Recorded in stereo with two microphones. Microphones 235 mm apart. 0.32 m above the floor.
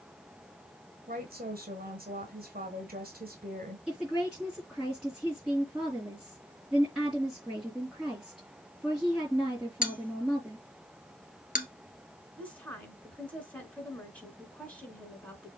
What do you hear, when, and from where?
1.1 s a woman speaking: 40° right (ahead or behind), 1.6 m
3.9 s a woman speaking: centre (ahead or behind), 4 m
9.8 s a bell: 35° left (ahead or behind), 1.4 m
12.4 s a woman speaking: 5° left (ahead or behind), 4.5 m